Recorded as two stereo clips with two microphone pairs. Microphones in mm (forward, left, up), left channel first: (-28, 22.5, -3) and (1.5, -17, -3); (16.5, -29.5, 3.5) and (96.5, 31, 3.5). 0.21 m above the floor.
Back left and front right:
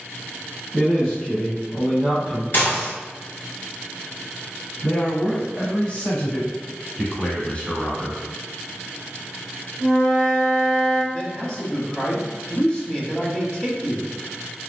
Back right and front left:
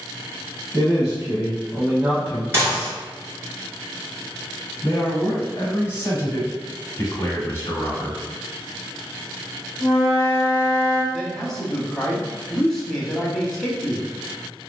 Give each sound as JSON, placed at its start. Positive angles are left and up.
{"t": 0.7, "sound": "a man speaking", "azimuth_deg": 70, "distance_m": 1.3}
{"t": 2.5, "sound": "dishes clattering", "azimuth_deg": 95, "distance_m": 1.9}
{"t": 4.8, "sound": "a man speaking", "azimuth_deg": 170, "distance_m": 1.2}
{"t": 9.8, "sound": "a flute", "azimuth_deg": 110, "distance_m": 1.9}
{"t": 11.1, "sound": "a man speaking", "azimuth_deg": 135, "distance_m": 0.9}